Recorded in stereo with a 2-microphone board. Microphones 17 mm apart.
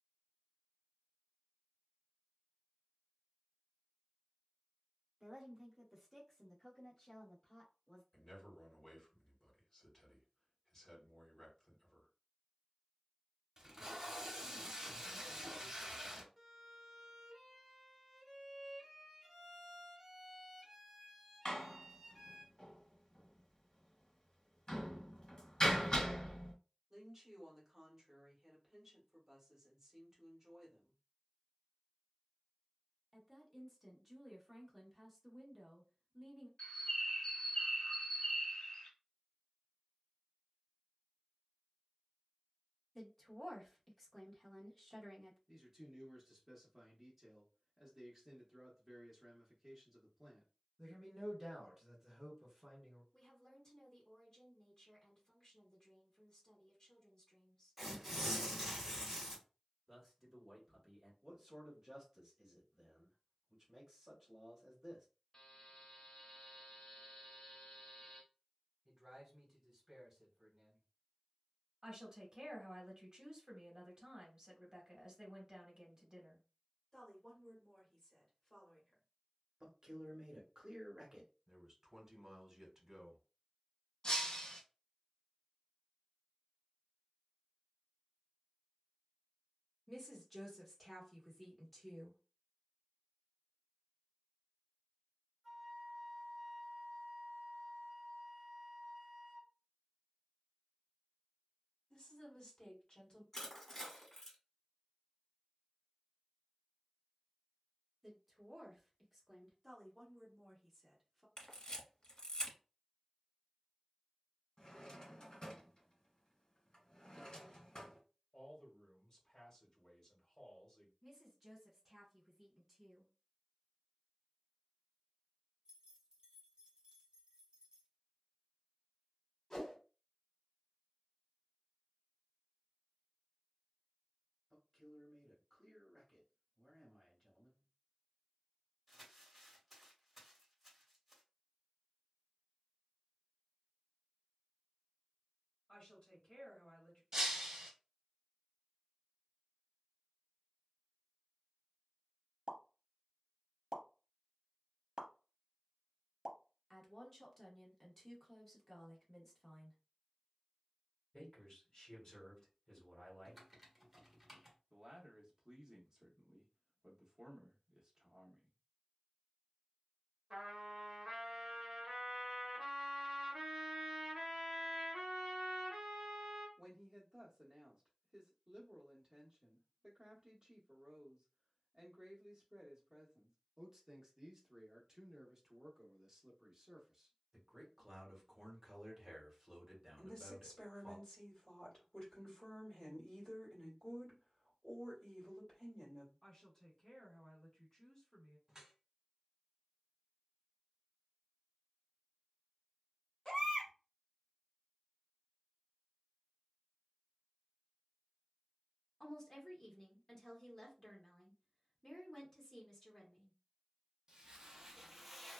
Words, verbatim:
They let him think that the sticks and the coconut shell in the pot was... I never run away from anybody, said Teddy, his head more erect than ever. Ling Chu, on the contrary, had a penchant for buses and seemed to enjoy them. At that instant, Julia Franklin passed the window, leaning... The dwarf, exclaimed Helen, shuddering at... These are too numerous to specify in detail, as they extended throughout the various ramifications of the plant. There can be no doubt that the hope of finding... We have learned to know the origin, nature, and function of the dream from the study of children's dreams. Thus did the white puppy, and... What sort of justice is it, then, which makes such laws as this? It drives me to despair, said Ferdinand. I shall take care how I let you choose for me another time, said Rebecca, as they went down again to dinner. Dolly, one word more, he said, following her. Buckkiller made a clear racket. There was twenty miles yet to go. Missus Joseph's taffy was eaten too. This is a mistake, gentle... The dwarf, exclaimed. Dolly, one word more, he said. All the rooms, passageways, and halls... Missus Joseph's taffy was eaten too. Buckkiller made a clear racket. Where am I, gentlemen? I shall take care how I let you... Add one chopped onion and two cloves of garlic minced fine. Baker's, she observed, is what I like. The latter is pleasing, certainly, but the former is charming. When he had thus announced his liberal intention, the crafty chief arose and gravely spread his presence. Oates thinks these three are too nervous to work over this slippery surface. The great cloud of corn-colored hair floated down about it. This experiments, he thought, would confirm him either in a good or evil opinion of... I shall take care how I let you choose for me. Almost every evening, until he left Durnmelling, Mary went to see Mister Redmayne.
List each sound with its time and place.
5.2 s a woman speaking: 35° right (ahead or behind), 0.9 m; by 8.0 s 50° left (ahead or behind), 1.4 m
8.1 s a man speaking: 35° left (ahead or behind), 1.6 m
13.6 s tape being pulled: 30° right (ahead or behind), 0.8 m
16.4 s a violin: 5° right (ahead or behind), 0.6 m
21.4 s a door slam: 40° left (ahead or behind), 1.4 m
26.9 s a woman speaking: 20° right (ahead or behind), 1.1 m
33.1 s a woman speaking: 5° right (ahead or behind), 0.8 m
36.6 s a bird: 50° left (ahead or behind), 0.7 m
43.0 s a woman speaking: 20° left (ahead or behind), 0.8 m
45.5 s a man speaking: 10° right (ahead or behind), 0.7 m
50.8 s a man speaking: 20° right (ahead or behind), 1.7 m
53.1 s a woman speaking: 35° left (ahead or behind), 1.2 m
57.8 s tearing paper: 10° right (ahead or behind), 1.4 m
59.9 s a man speaking: 10° left (ahead or behind), 1.4 m
61.2 s a man speaking: 20° right (ahead or behind), 1.4 m
65.3 s a buzzer: 35° left (ahead or behind), 0.9 m
68.8 s a man speaking: 25° right (ahead or behind), 1.5 m
71.8 s a woman speaking: 35° right (ahead or behind), 1.0 m
76.9 s a woman speaking: 35° left (ahead or behind), 1.3 m
79.6 s a man speaking: 40° right (ahead or behind), 0.9 m
81.5 s a man speaking: 15° right (ahead or behind), 1.5 m
84.0 s breaking glass: 45° left (ahead or behind), 1.3 m
89.9 s a woman speaking: 10° left (ahead or behind), 1.2 m
95.4 s a flute: 20° left (ahead or behind), 1.5 m
101.9 s a woman speaking: 50° left (ahead or behind), 1.4 m
103.3 s crushing: 15° left (ahead or behind), 1.5 m
108.0 s a woman speaking: centre (ahead or behind), 1.0 m
109.6 s a woman speaking: 5° right (ahead or behind), 0.8 m
111.4 s a camera shutter: 40° left (ahead or behind), 1.0 m
114.6 s a drawer: 50° left (ahead or behind), 1.4 m
118.3 s a man speaking: 30° left (ahead or behind), 1.3 m
121.0 s a woman speaking: 20° right (ahead or behind), 1.6 m
125.7 s keys jangling: 45° right (ahead or behind), 1.1 m
129.5 s a whoosh: 30° left (ahead or behind), 1.7 m
134.5 s a man speaking: 20° left (ahead or behind), 1.3 m
138.9 s crumpling: 5° right (ahead or behind), 1.2 m
145.7 s a woman speaking: 45° left (ahead or behind), 1.4 m
147.1 s breaking glass: 30° right (ahead or behind), 1.1 m
152.5 s a pop: 60° right (ahead or behind), 0.5 m
156.7 s a woman speaking: 20° left (ahead or behind), 0.9 m
161.1 s a man speaking: 40° left (ahead or behind), 1.5 m
163.2 s typing on a keyboard: centre (ahead or behind), 1.0 m
164.7 s a man speaking: 20° right (ahead or behind), 0.7 m
170.3 s a trumpet: 25° right (ahead or behind), 1.1 m
176.6 s a woman speaking: 20° right (ahead or behind), 0.9 m
183.6 s a man speaking: 25° right (ahead or behind), 0.8 m
187.3 s a man speaking: 15° right (ahead or behind), 1.3 m
190.0 s a woman speaking: 35° left (ahead or behind), 1.4 m
196.2 s a woman speaking: 25° left (ahead or behind), 0.9 m
198.5 s dripping: 20° right (ahead or behind), 1.6 m
203.2 s a baby crying: 45° left (ahead or behind), 1.4 m
209.0 s a woman speaking: 25° left (ahead or behind), 1.1 m
214.1 s footsteps: 55° right (ahead or behind), 0.7 m; by 215.4 s 10° left (ahead or behind), 0.5 m